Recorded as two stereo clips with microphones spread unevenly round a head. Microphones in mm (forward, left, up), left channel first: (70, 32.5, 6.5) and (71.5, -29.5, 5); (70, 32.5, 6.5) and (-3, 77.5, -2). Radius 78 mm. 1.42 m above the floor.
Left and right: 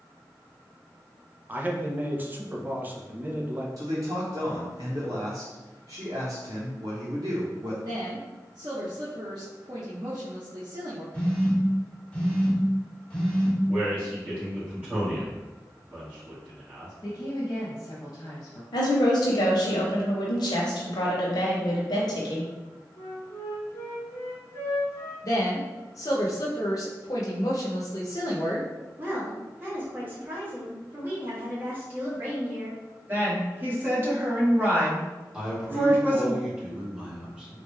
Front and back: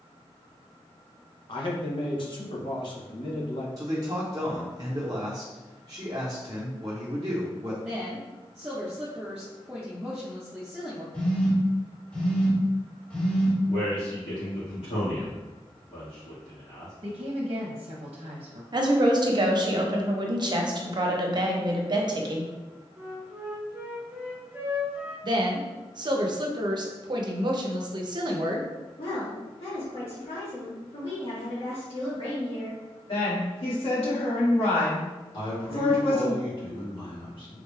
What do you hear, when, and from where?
1.5 s a man speaking: 30° right, 0.8 m
3.8 s a man speaking: 145° right, 0.7 m
7.8 s a woman speaking: 135° right, 0.6 m
11.1 s a phone buzzing: 30° left, 1.2 m
13.7 s a man speaking: 25° right, 1.6 m
17.0 s a woman speaking: 150° left, 0.7 m
18.7 s a woman speaking: 115° left, 0.8 m
23.0 s a flute: 85° left, 1.1 m
25.2 s a woman speaking: 130° left, 0.6 m
29.0 s a woman speaking: 30° right, 1.8 m
33.1 s a woman speaking: 30° right, 1.8 m
35.3 s a man speaking: 10° right, 1.6 m